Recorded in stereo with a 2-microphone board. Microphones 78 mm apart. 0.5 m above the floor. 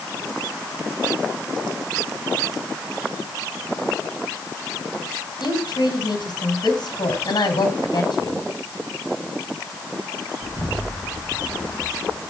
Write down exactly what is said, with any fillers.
You treated me to some good sport, and I won't forget you.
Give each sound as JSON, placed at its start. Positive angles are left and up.
{"t": 5.4, "sound": "a woman speaking", "side_deg": 70, "distance_m": 3.5}
{"t": 10.4, "sound": "an explosion", "side_deg": 65, "distance_m": 5.0}